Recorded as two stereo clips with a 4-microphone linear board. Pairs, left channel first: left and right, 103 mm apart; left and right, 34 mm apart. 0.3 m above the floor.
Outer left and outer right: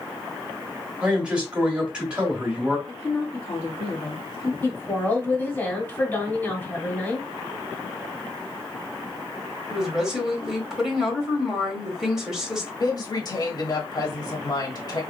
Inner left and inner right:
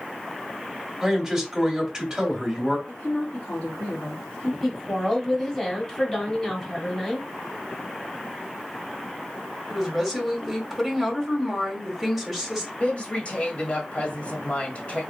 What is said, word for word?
I am just going up to tell her you are... It cannot be called agreeable. He quarreled with his aunt for dining out every night. He was resolutely putting out of her mind the things her sister... Bibbs retained enough presence of mind to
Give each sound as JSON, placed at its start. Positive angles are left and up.
{"t": 1.0, "sound": "a man speaking", "side_deg": -10, "distance_m": 1.5}
{"t": 2.9, "sound": "a woman speaking", "side_deg": 10, "distance_m": 1.9}
{"t": 4.6, "sound": "a woman speaking", "side_deg": 20, "distance_m": 1.1}
{"t": 9.7, "sound": "a woman speaking", "side_deg": -5, "distance_m": 1.3}
{"t": 12.8, "sound": "a woman speaking", "side_deg": 40, "distance_m": 1.2}